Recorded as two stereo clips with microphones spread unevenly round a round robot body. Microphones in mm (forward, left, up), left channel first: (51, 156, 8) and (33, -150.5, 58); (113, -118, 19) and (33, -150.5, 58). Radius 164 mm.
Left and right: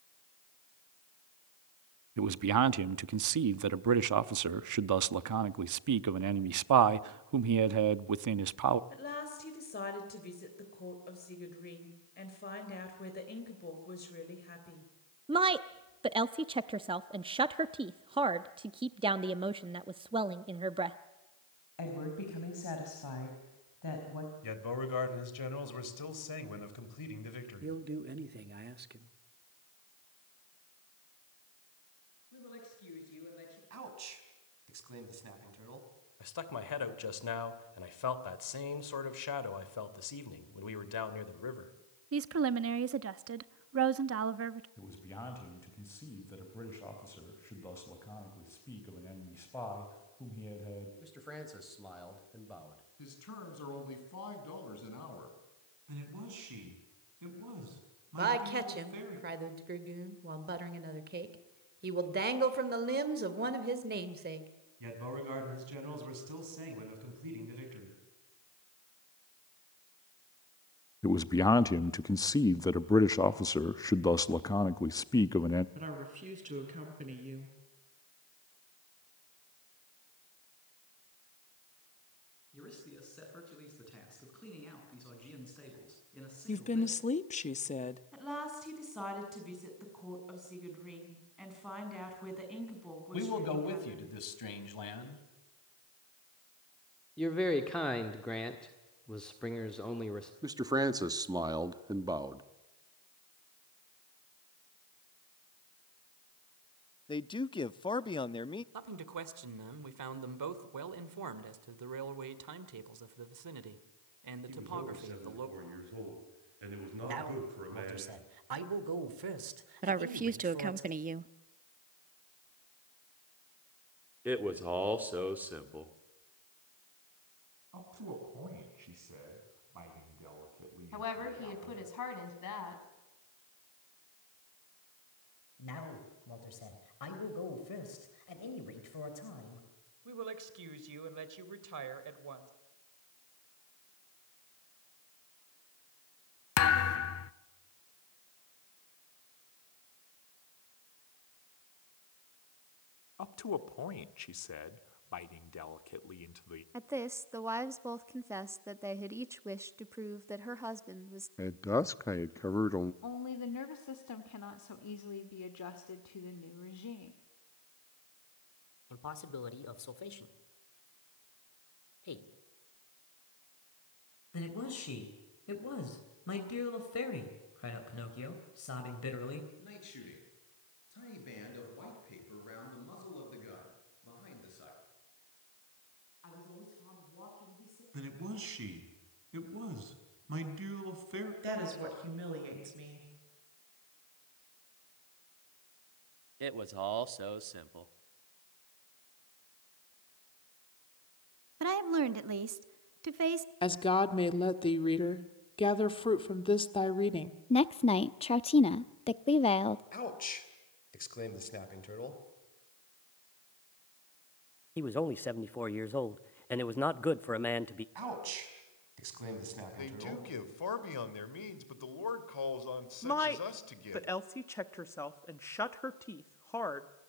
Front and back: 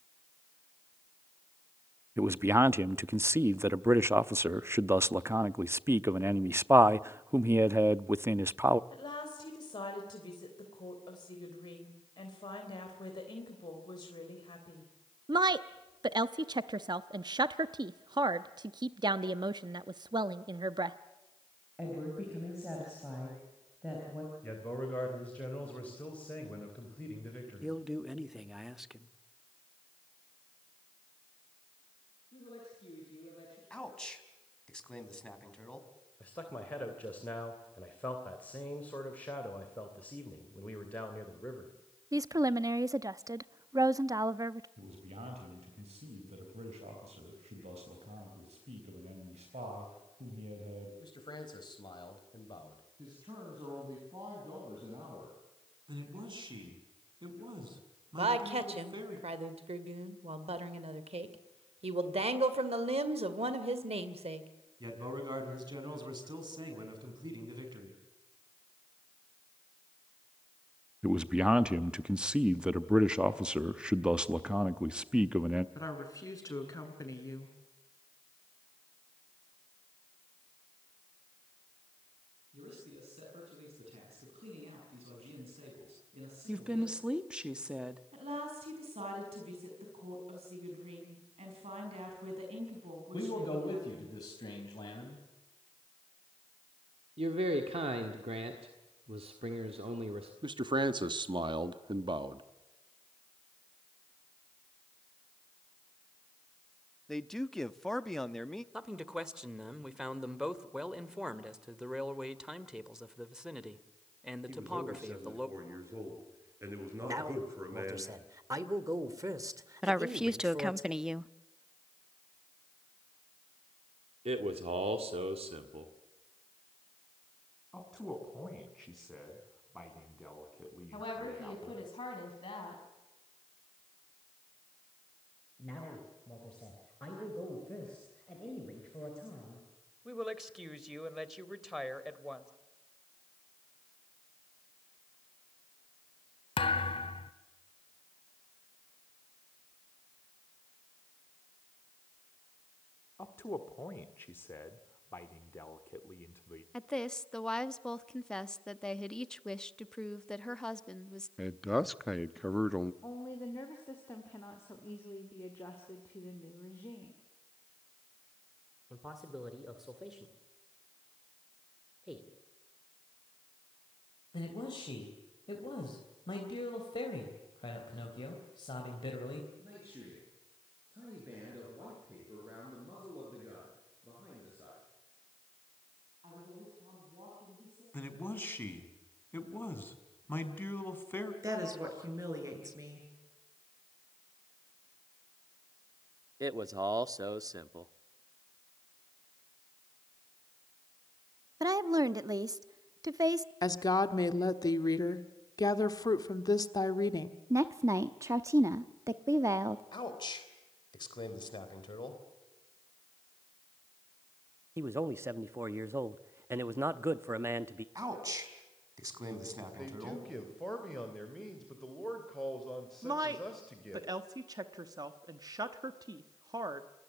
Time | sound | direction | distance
2.2 | a man speaking | 80° right | 0.8 m
8.9 | a woman speaking | 35° left | 3.5 m
15.3 | a woman speaking | 165° right | 0.6 m
21.8 | a woman speaking | 110° left | 4.5 m
24.4 | a man speaking | 95° left | 3.5 m
27.6 | a man speaking | 40° right | 1.5 m
32.3 | a woman speaking | 70° left | 8.5 m
33.7 | a man speaking | 55° right | 5 m
36.2 | a man speaking | 90° left | 2.5 m
42.1 | a woman speaking | 90° right | 0.8 m
44.8 | a man speaking | 165° left | 4 m
51.0 | a man speaking | straight ahead | 3.5 m
53.0 | a man speaking | 130° left | 6 m
55.9 | a man speaking | 125° right | 8 m
58.2 | a woman speaking | 155° right | 2 m
64.8 | a man speaking | 120° right | 6.5 m
71.0 | a man speaking | 70° left | 0.7 m
75.8 | a woman speaking | 25° right | 6.5 m
82.5 | a man speaking | 175° left | 8.5 m
86.5 | a woman speaking | 90° left | 0.9 m
88.1 | a woman speaking | 175° left | 5.5 m
93.1 | a man speaking | 75° left | 3.5 m
97.2 | a man speaking | 170° left | 1.4 m
100.4 | a man speaking | 175° right | 1.1 m
107.1 | a man speaking | 45° left | 0.6 m
108.7 | a man speaking | 65° right | 2 m
114.5 | a man speaking | 100° right | 8 m
117.0 | a man speaking | 95° right | 2.5 m
119.8 | a woman speaking | 35° right | 0.6 m
124.2 | a man speaking | 175° left | 1.9 m
127.7 | a man speaking | 65° right | 5.5 m
130.9 | a woman speaking | 60° left | 4.5 m
135.6 | a man speaking | 100° left | 3 m
140.1 | a woman speaking | 65° right | 3 m
146.6 | a thud | 45° left | 0.8 m
153.2 | a man speaking | 75° left | 1.2 m
156.7 | a woman speaking | 5° right | 1.0 m
161.4 | a man speaking | 40° left | 0.6 m
163.0 | a woman speaking | 75° left | 1.7 m
168.9 | a man speaking | 105° left | 2 m
174.3 | a man speaking | 50° left | 3 m
179.6 | a man speaking | 120° left | 9.5 m
186.2 | a woman speaking | 135° left | 6.5 m
187.9 | a man speaking | 45° right | 5 m
191.4 | a woman speaking | 105° right | 8.5 m
196.4 | a man speaking | 95° right | 1.0 m
201.6 | a woman speaking | 95° right | 1.1 m
203.6 | a woman speaking | 20° left | 1.3 m
207.5 | a woman speaking | 125° left | 0.6 m
209.9 | a man speaking | 30° left | 3.5 m
214.8 | a man speaking | 120° left | 0.6 m
217.9 | a man speaking | 105° right | 5.5 m
219.8 | a man speaking | 100° left | 2.5 m
223.0 | a woman speaking | 145° left | 1.0 m